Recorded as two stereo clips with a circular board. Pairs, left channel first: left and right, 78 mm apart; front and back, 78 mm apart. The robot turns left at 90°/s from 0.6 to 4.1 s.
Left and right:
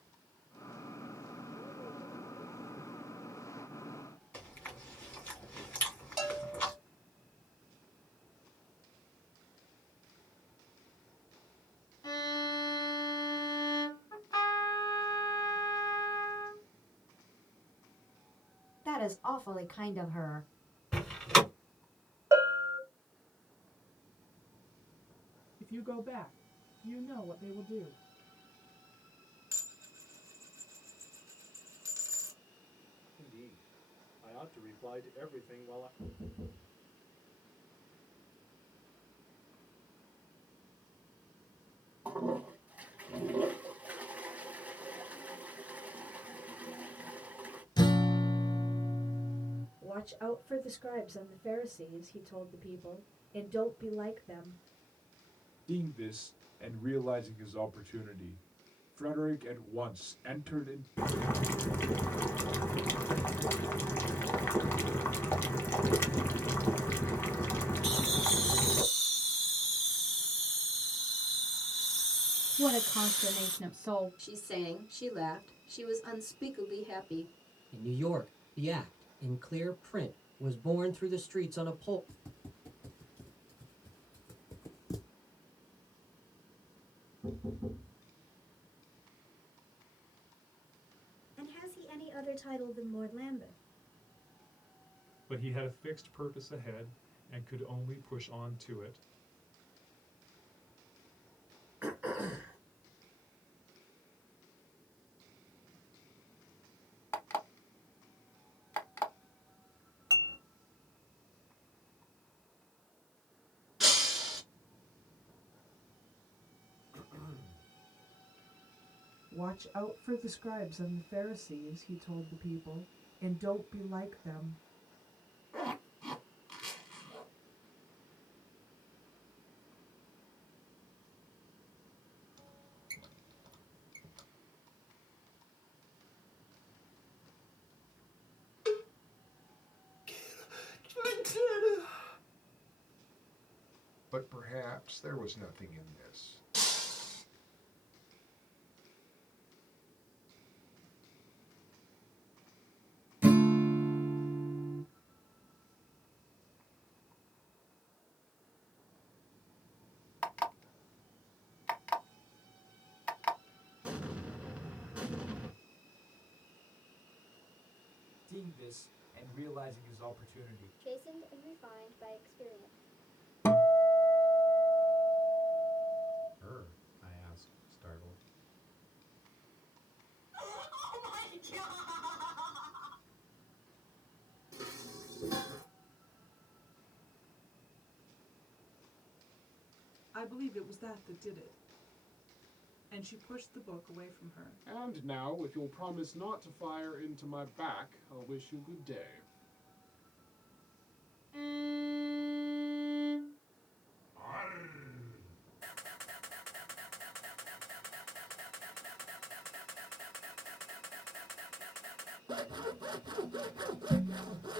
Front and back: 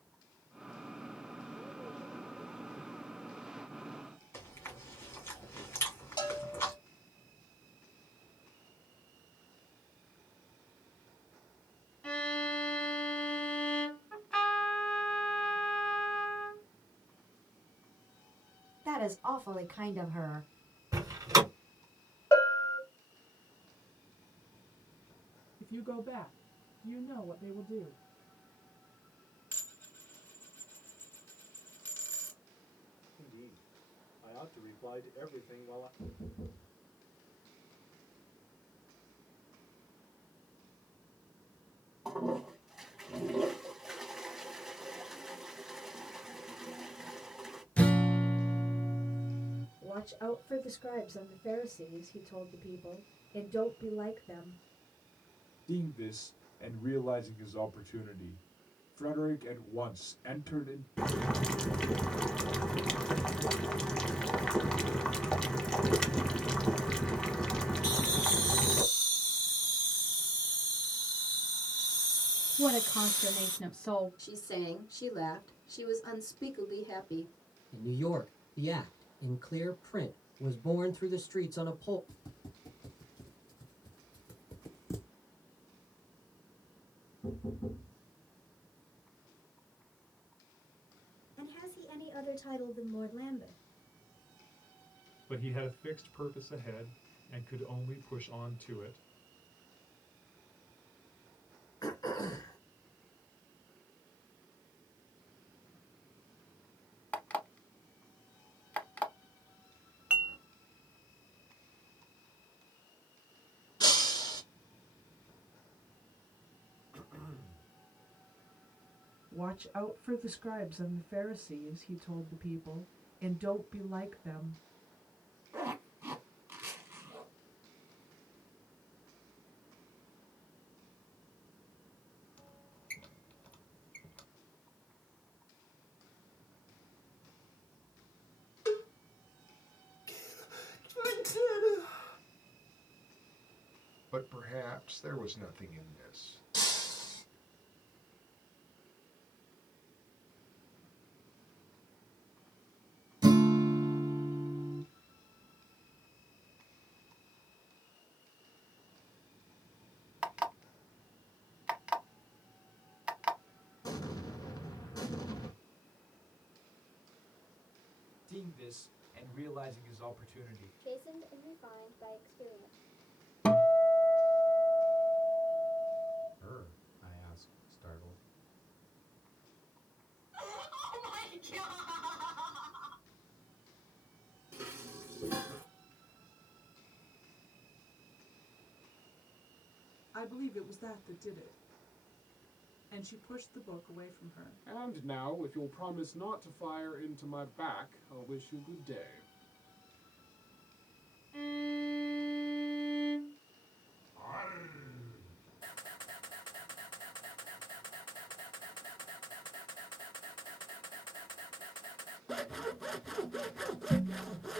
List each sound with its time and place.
4.3 s chewing: 30° left, 2 m
6.2 s a bell: 5° right, 3 m
12.0 s a violin: 75° left, 0.9 m
14.1 s a trumpet: 80° left, 0.9 m
18.9 s a woman speaking: 140° left, 1.3 m
20.9 s a door slam: 170° left, 1.1 m
22.3 s a bell: 45° right, 1.3 m
25.6 s a woman speaking: 25° left, 2.5 m
29.5 s dishes clattering: 55° right, 1.4 m
33.2 s a man speaking: 5° left, 2.5 m
36.0 s knocking: 10° right, 2.5 m
42.0 s a toilet flushing: 105° right, 0.5 m
47.8 s a guitar: 70° left, 0.7 m
49.8 s a woman speaking: 20° right, 2 m
55.7 s a man speaking: 10° right, 3 m
61.0 s boiling: 70° left, 0.9 m
67.8 s laughter: 10° left, 2 m
72.6 s a woman speaking: 60° right, 1.0 m
74.2 s a woman speaking: 5° right, 2 m
77.7 s a man speaking: 5° left, 2 m
82.1 s footsteps: 20° left, 2.5 m; by 85.1 s 60° left, 0.5 m
87.2 s knocking: 25° right, 1.1 m
91.4 s a woman speaking: 10° left, 3 m
95.3 s a man speaking: 5° left, 1.0 m
101.8 s throat clearing: 20° right, 1.7 m
107.1 s an alarm clock: 55° left, 0.8 m
110.1 s dishes clattering: 110° right, 1.3 m
113.8 s breaking glass: straight ahead, 1.4 m
116.9 s throat clearing: 110° right, 1.4 m
119.3 s a woman speaking: 120° right, 1.8 m
125.5 s a zipper: 165° left, 1.4 m
132.4 s a squeak: 70° right, 0.9 m
138.7 s a cowbell: 20° left, 2.0 m
140.1 s a sneeze: 15° left, 1.5 m
144.1 s a man speaking: 135° left, 1.1 m
146.5 s breaking glass: 15° left, 2.0 m
153.2 s a guitar: 155° right, 0.9 m
160.2 s an alarm clock: 130° left, 0.8 m
163.8 s an explosion: 15° right, 0.9 m
168.3 s a man speaking: 105° right, 1.9 m
170.8 s a woman speaking: 5° left, 3 m
173.4 s a guitar: 60° left, 0.6 m
176.4 s a man speaking: straight ahead, 3 m
180.3 s laughter: 115° right, 2 m
184.5 s dishes clattering: 125° right, 1.2 m
190.1 s a woman speaking: 25° left, 2 m
194.7 s a man speaking: 25° right, 1.3 m
201.3 s a violin: 45° right, 1.1 m
204.2 s singing: 10° left, 3 m
205.6 s a camera shutter: 5° left, 2 m
212.3 s scissors: 85° right, 0.5 m